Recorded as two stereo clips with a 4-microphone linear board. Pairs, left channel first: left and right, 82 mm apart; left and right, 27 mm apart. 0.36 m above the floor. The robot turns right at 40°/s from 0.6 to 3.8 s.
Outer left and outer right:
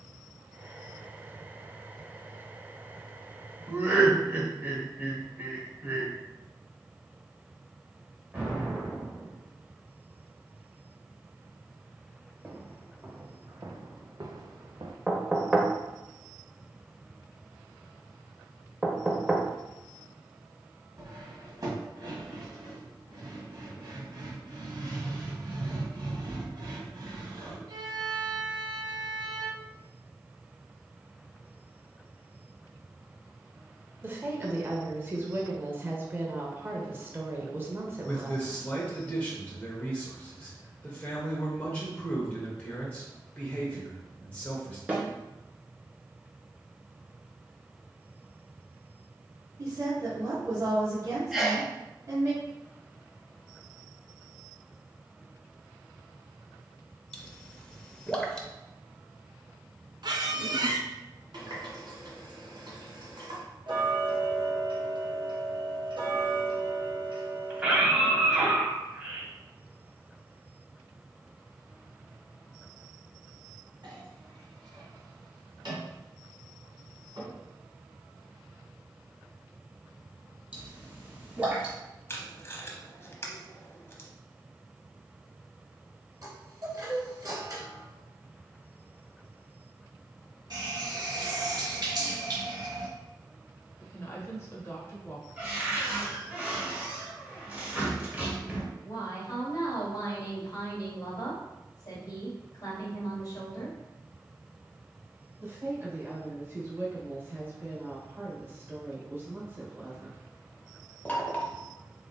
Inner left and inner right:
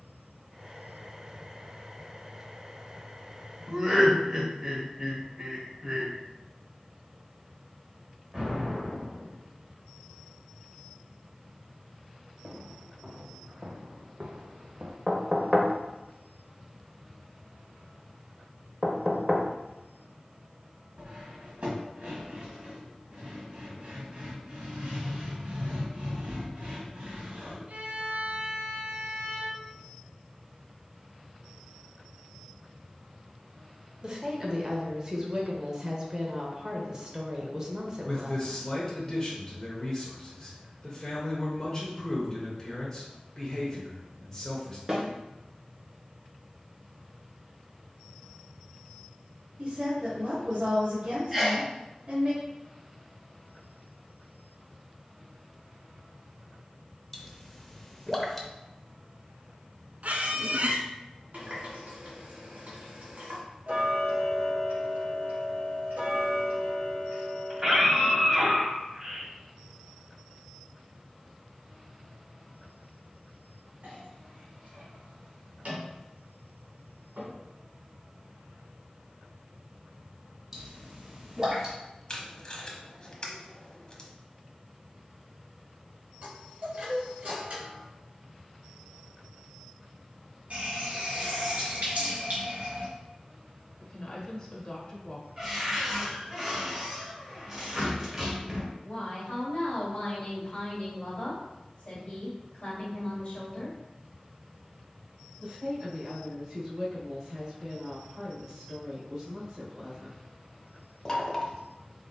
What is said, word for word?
The fate of the elders, whose wickedness has been a part of the story, was not so With pleasant. This slight addition to their resources, the family were much improved in appearance, behavior, and self-respect. He said that luck was always against him, and maybe... Open so Doctor Walker. Why, how now, whining, pining lover, said he, clapping him on the shoulder. The fate of the others, whose wickedness has been a part of the story, was not so pleasant.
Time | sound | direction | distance
3.7 | laughter | 20° right (ahead or behind) | 1.0 m
8.3 | an explosion | 20° right (ahead or behind) | 1.5 m
12.4 | footsteps | 15° right (ahead or behind) | 1.5 m
15.1 | knocking | 5° right (ahead or behind) | 0.6 m
21.0 | cutlery clinking | 50° right (ahead or behind) | 1.6 m
27.7 | a violin | 60° right (ahead or behind) | 0.5 m
34.0 | a woman speaking | 25° right (ahead or behind) | 0.8 m
38.0 | a man speaking | 20° left (ahead or behind) | 0.9 m
44.9 | a snare drum | 20° right (ahead or behind) | 1.4 m
49.6 | a woman speaking | 40° right (ahead or behind) | 1.2 m
51.3 | a sneeze | 5° right (ahead or behind) | 0.9 m
57.1 | a pop | 10° left (ahead or behind) | 0.6 m
60.0 | a squeak | 70° right (ahead or behind) | 0.5 m
61.3 | a running tap | 65° right (ahead or behind) | 1.8 m
63.7 | ticking | 75° right (ahead or behind) | 1.9 m
67.5 | a scream | 15° right (ahead or behind) | 1.7 m
73.8 | a clink | 60° right (ahead or behind) | 2.0 m
80.5 | a pop | 20° right (ahead or behind) | 2.0 m
82.1 | tape being pulled | 30° left (ahead or behind) | 0.7 m
86.2 | a chime | 50° right (ahead or behind) | 2 m
90.5 | a running tap | 55° right (ahead or behind) | 1.9 m
93.8 | a woman speaking | 35° left (ahead or behind) | 1.0 m
95.4 | a cupboard door | 15° right (ahead or behind) | 1.3 m
98.7 | a woman speaking | 45° left (ahead or behind) | 1.7 m
105.4 | a woman speaking | 30° right (ahead or behind) | 1.2 m
111.0 | knocking | 20° left (ahead or behind) | 0.6 m